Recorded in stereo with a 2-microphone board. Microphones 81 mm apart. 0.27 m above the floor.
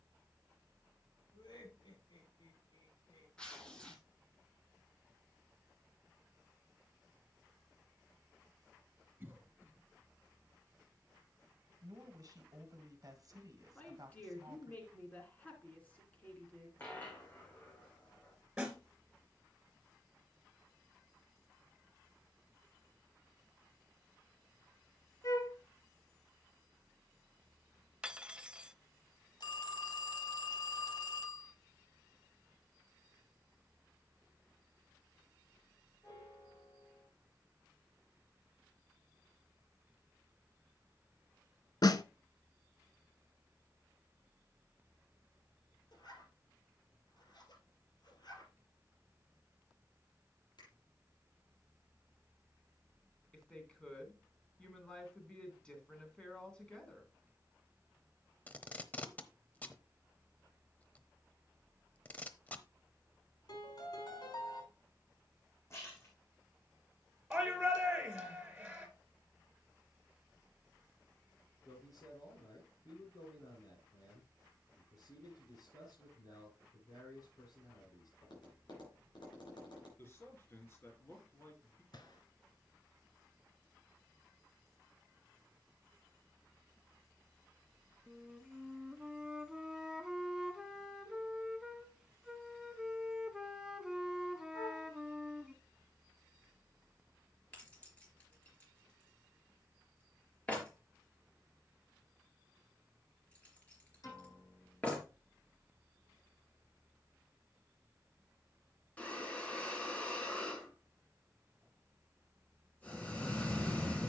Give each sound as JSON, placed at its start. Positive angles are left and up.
{"t": 1.3, "sound": "laughter", "side_deg": 70, "distance_m": 7.0}
{"t": 3.4, "sound": "tearing paper", "side_deg": 10, "distance_m": 1.5}
{"t": 9.2, "sound": "a cough", "side_deg": -25, "distance_m": 4.0}
{"t": 11.8, "sound": "a woman speaking", "side_deg": -50, "distance_m": 1.7}
{"t": 13.8, "sound": "a woman speaking", "side_deg": 20, "distance_m": 3.5}
{"t": 16.8, "sound": "a dropped coin", "side_deg": 25, "distance_m": 2.5}
{"t": 18.6, "sound": "a snare drum", "side_deg": -15, "distance_m": 3.0}
{"t": 25.2, "sound": "a flute", "side_deg": 45, "distance_m": 0.8}
{"t": 28.0, "sound": "cutlery clinking", "side_deg": -15, "distance_m": 0.5}
{"t": 29.4, "sound": "a phone ringing", "side_deg": 60, "distance_m": 1.1}
{"t": 36.0, "sound": "a piano", "side_deg": 50, "distance_m": 5.5}
{"t": 41.8, "sound": "a snare drum", "side_deg": 55, "distance_m": 0.6}
{"t": 45.9, "sound": "a zipper", "side_deg": 60, "distance_m": 2.5}
{"t": 50.6, "sound": "a finger snap", "side_deg": 65, "distance_m": 6.0}
{"t": 53.3, "sound": "a woman speaking", "side_deg": 10, "distance_m": 3.0}
{"t": 58.5, "sound": "tape being pulled", "side_deg": 20, "distance_m": 0.8}
{"t": 63.5, "sound": "a piano", "side_deg": 60, "distance_m": 3.0}
{"t": 65.7, "sound": "a splash", "side_deg": 35, "distance_m": 4.0}
{"t": 67.3, "sound": "a shout", "side_deg": -10, "distance_m": 3.0}
{"t": 71.7, "sound": "a man speaking", "side_deg": 40, "distance_m": 6.0}
{"t": 78.2, "sound": "tapping", "side_deg": 70, "distance_m": 4.5}
{"t": 80.0, "sound": "a man speaking", "side_deg": 30, "distance_m": 3.5}
{"t": 81.9, "sound": "a gunshot", "side_deg": 60, "distance_m": 1.5}
{"t": 88.1, "sound": "a flute", "side_deg": -10, "distance_m": 0.8}
{"t": 94.5, "sound": "a flute", "side_deg": 40, "distance_m": 5.5}
{"t": 97.5, "sound": "keys jangling", "side_deg": 15, "distance_m": 4.0}
{"t": 104.0, "sound": "a piano", "side_deg": 45, "distance_m": 8.0}
{"t": 109.0, "sound": "breathing", "side_deg": 15, "distance_m": 2.5}